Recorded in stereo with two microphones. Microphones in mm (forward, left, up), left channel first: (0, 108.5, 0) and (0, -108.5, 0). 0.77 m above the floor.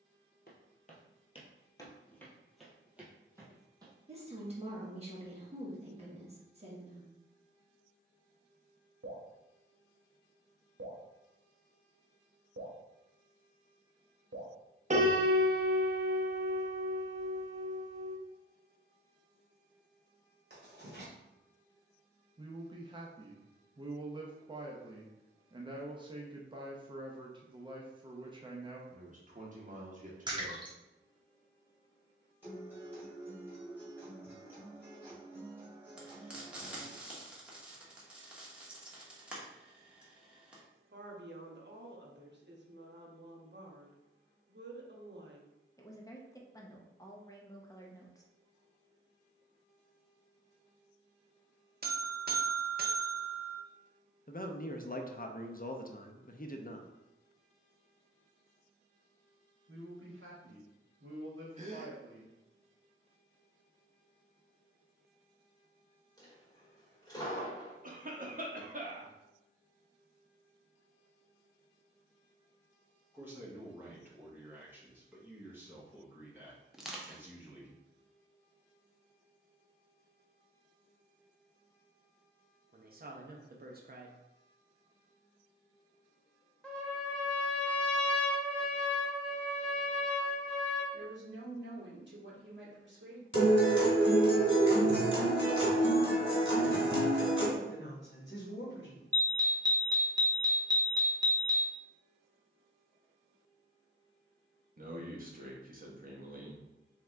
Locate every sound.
0.5 s footsteps: 45° left (ahead or behind), 1.3 m; by 3.9 s 20° right (ahead or behind), 1.8 m
4.1 s a woman speaking: 30° right (ahead or behind), 1.4 m
9.0 s dripping: 65° right (ahead or behind), 1.0 m
14.9 s a piano: 35° right (ahead or behind), 0.7 m
20.5 s writing: 50° right (ahead or behind), 1.7 m
22.4 s a man speaking: 20° right (ahead or behind), 0.6 m
28.9 s a man speaking: 35° right (ahead or behind), 0.8 m
30.3 s a splash: 20° right (ahead or behind), 1.1 m
32.4 s a guitar: 10° right (ahead or behind), 2.0 m
36.0 s frying: 5° right (ahead or behind), 1.1 m
40.9 s a woman speaking: 55° right (ahead or behind), 0.9 m
45.8 s a woman speaking: 15° left (ahead or behind), 0.7 m
51.8 s a buzzer: 45° right (ahead or behind), 0.7 m
54.3 s a man speaking: 40° left (ahead or behind), 0.5 m
59.7 s a man speaking: 65° right (ahead or behind), 1.9 m
61.6 s a gasp: 30° right (ahead or behind), 1.0 m
66.2 s a dropped coin: 15° left (ahead or behind), 1.4 m
67.8 s a cough: 40° right (ahead or behind), 0.9 m
73.1 s a man speaking: 10° right (ahead or behind), 1.1 m
76.7 s crushing: centre (ahead or behind), 0.7 m
82.7 s a man speaking: 45° right (ahead or behind), 0.5 m
86.6 s a trumpet: 5° left (ahead or behind), 0.9 m
90.9 s a woman speaking: 55° right (ahead or behind), 2 m
93.3 s a guitar: 60° left (ahead or behind), 1.8 m
97.6 s a woman speaking: 55° left (ahead or behind), 1.2 m
99.1 s an alarm: 15° right (ahead or behind), 0.9 m
104.8 s a man speaking: 40° right (ahead or behind), 0.9 m